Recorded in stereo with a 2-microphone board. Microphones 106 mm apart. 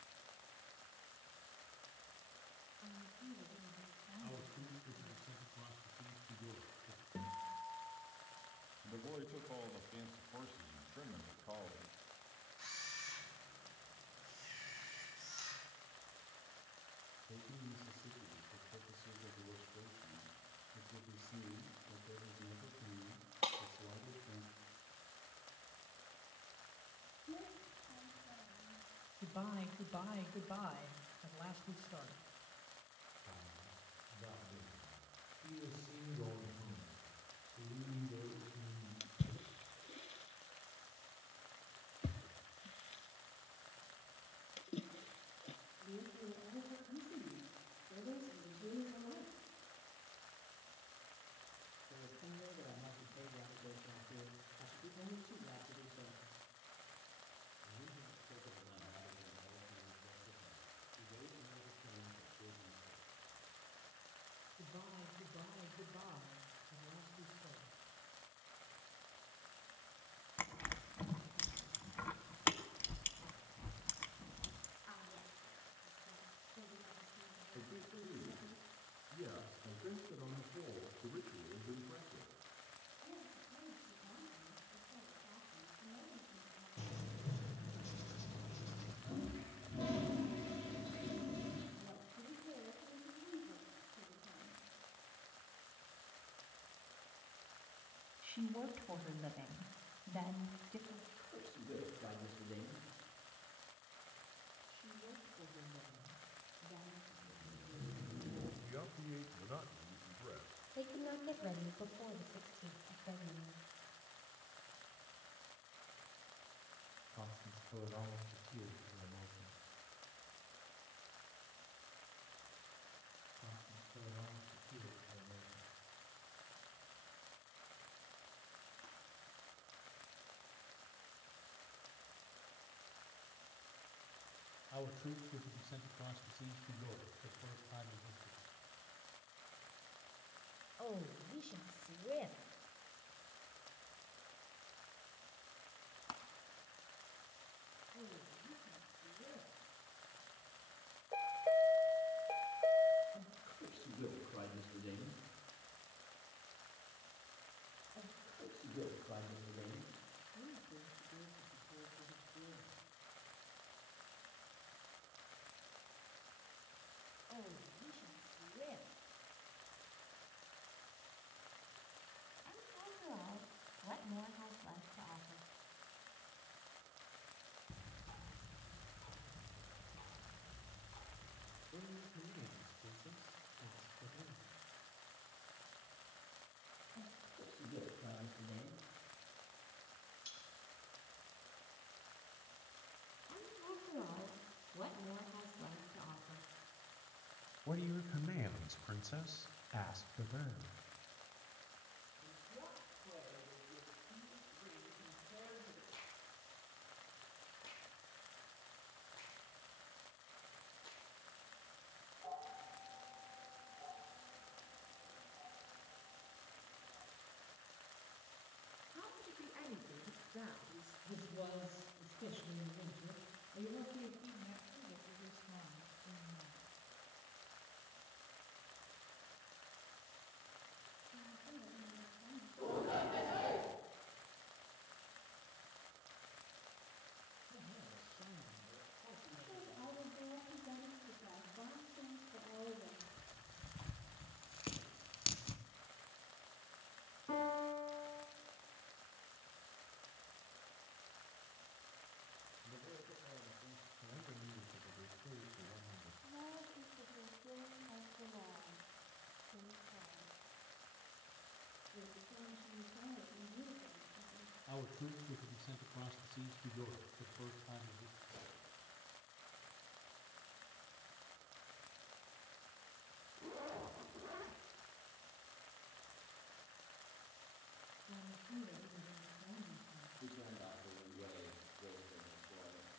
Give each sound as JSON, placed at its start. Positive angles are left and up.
{"t": 2.8, "sound": "a woman speaking", "side_deg": -10, "distance_m": 2.5}
{"t": 4.2, "sound": "a man speaking", "side_deg": 0, "distance_m": 3.0}
{"t": 7.2, "sound": "a guitar", "side_deg": 15, "distance_m": 1.3}
{"t": 8.8, "sound": "a man speaking", "side_deg": -10, "distance_m": 1.3}
{"t": 12.6, "sound": "a camera shutter", "side_deg": 5, "distance_m": 7.0}
{"t": 17.3, "sound": "a man speaking", "side_deg": 60, "distance_m": 4.0}
{"t": 23.4, "sound": "breaking glass", "side_deg": -70, "distance_m": 2.5}
{"t": 27.3, "sound": "a child speaking", "side_deg": 40, "distance_m": 0.8}
{"t": 29.2, "sound": "a man speaking", "side_deg": 10, "distance_m": 1.6}
{"t": 33.3, "sound": "a man speaking", "side_deg": -10, "distance_m": 7.5}
{"t": 39.0, "sound": "a splash", "side_deg": 75, "distance_m": 0.5}
{"t": 45.8, "sound": "a woman speaking", "side_deg": 50, "distance_m": 6.5}
{"t": 51.9, "sound": "a man speaking", "side_deg": 60, "distance_m": 5.5}
{"t": 57.6, "sound": "a man speaking", "side_deg": 65, "distance_m": 3.5}
{"t": 64.6, "sound": "a man speaking", "side_deg": -55, "distance_m": 3.0}
{"t": 70.4, "sound": "crushing", "side_deg": 20, "distance_m": 0.6}
{"t": 74.8, "sound": "a woman speaking", "side_deg": 20, "distance_m": 4.0}
{"t": 77.5, "sound": "a man speaking", "side_deg": -15, "distance_m": 3.0}
{"t": 83.0, "sound": "a woman speaking", "side_deg": -15, "distance_m": 7.0}
{"t": 86.8, "sound": "writing", "side_deg": 70, "distance_m": 4.5}
{"t": 89.0, "sound": "a toilet flushing", "side_deg": 40, "distance_m": 8.5}
{"t": 91.7, "sound": "a woman speaking", "side_deg": 0, "distance_m": 8.0}
{"t": 98.2, "sound": "a woman speaking", "side_deg": -15, "distance_m": 1.5}
{"t": 100.9, "sound": "a man speaking", "side_deg": 25, "distance_m": 5.5}
{"t": 104.7, "sound": "a woman speaking", "side_deg": -45, "distance_m": 3.0}
{"t": 107.1, "sound": "tape being pulled", "side_deg": -25, "distance_m": 3.5}
{"t": 108.6, "sound": "a man speaking", "side_deg": -20, "distance_m": 1.0}
{"t": 110.8, "sound": "a woman speaking", "side_deg": 40, "distance_m": 1.7}
{"t": 117.1, "sound": "a man speaking", "side_deg": 10, "distance_m": 5.5}
{"t": 123.4, "sound": "a man speaking", "side_deg": -35, "distance_m": 3.0}
{"t": 128.8, "sound": "crushing", "side_deg": 20, "distance_m": 4.5}
{"t": 134.7, "sound": "a man speaking", "side_deg": 35, "distance_m": 1.4}
{"t": 140.8, "sound": "a woman speaking", "side_deg": 10, "distance_m": 0.9}
{"t": 146.1, "sound": "crushing", "side_deg": 40, "distance_m": 1.2}
{"t": 147.9, "sound": "a woman speaking", "side_deg": 10, "distance_m": 2.0}
{"t": 151.1, "sound": "a chime", "side_deg": -30, "distance_m": 1.0}
{"t": 153.1, "sound": "a man speaking", "side_deg": 55, "distance_m": 3.5}
{"t": 157.9, "sound": "a man speaking", "side_deg": 20, "distance_m": 7.0}
{"t": 160.3, "sound": "a woman speaking", "side_deg": 70, "distance_m": 4.5}
{"t": 167.3, "sound": "a woman speaking", "side_deg": 10, "distance_m": 2.0}
{"t": 172.4, "sound": "a woman speaking", "side_deg": 20, "distance_m": 2.0}
{"t": 177.7, "sound": "ticking", "side_deg": 60, "distance_m": 2.5}
{"t": 181.7, "sound": "a woman speaking", "side_deg": 75, "distance_m": 4.0}
{"t": 186.9, "sound": "a man speaking", "side_deg": 60, "distance_m": 3.5}
{"t": 190.2, "sound": "a pop", "side_deg": 50, "distance_m": 6.0}
{"t": 193.3, "sound": "a woman speaking", "side_deg": 50, "distance_m": 2.5}
{"t": 197.7, "sound": "a woman speaking", "side_deg": 30, "distance_m": 1.1}
{"t": 202.2, "sound": "a woman speaking", "side_deg": 5, "distance_m": 7.5}
{"t": 205.9, "sound": "a crack", "side_deg": 35, "distance_m": 2.5}
{"t": 212.2, "sound": "a bell", "side_deg": 10, "distance_m": 8.0}
{"t": 218.9, "sound": "a woman speaking", "side_deg": -10, "distance_m": 3.0}
{"t": 221.1, "sound": "a man speaking", "side_deg": 70, "distance_m": 3.5}
{"t": 224.2, "sound": "a woman speaking", "side_deg": 60, "distance_m": 3.0}
{"t": 231.1, "sound": "a woman speaking", "side_deg": 35, "distance_m": 8.5}
{"t": 232.6, "sound": "a shout", "side_deg": 45, "distance_m": 4.0}
{"t": 237.5, "sound": "a man speaking", "side_deg": -45, "distance_m": 2.5}
{"t": 239.2, "sound": "a woman speaking", "side_deg": 25, "distance_m": 7.0}
{"t": 243.0, "sound": "tearing paper", "side_deg": 55, "distance_m": 0.7}
{"t": 247.3, "sound": "a piano", "side_deg": 50, "distance_m": 3.0}
{"t": 252.6, "sound": "a man speaking", "side_deg": -10, "distance_m": 3.5}
{"t": 254.0, "sound": "a man speaking", "side_deg": -25, "distance_m": 1.3}
{"t": 256.2, "sound": "a woman speaking", "side_deg": -25, "distance_m": 2.0}
{"t": 261.9, "sound": "a woman speaking", "side_deg": 50, "distance_m": 6.5}
{"t": 264.7, "sound": "a man speaking", "side_deg": 40, "distance_m": 1.7}
{"t": 268.3, "sound": "a gunshot", "side_deg": 20, "distance_m": 7.0}
{"t": 273.4, "sound": "a zipper", "side_deg": -35, "distance_m": 1.5}
{"t": 278.1, "sound": "a woman speaking", "side_deg": 20, "distance_m": 8.5}
{"t": 280.2, "sound": "a man speaking", "side_deg": 45, "distance_m": 7.0}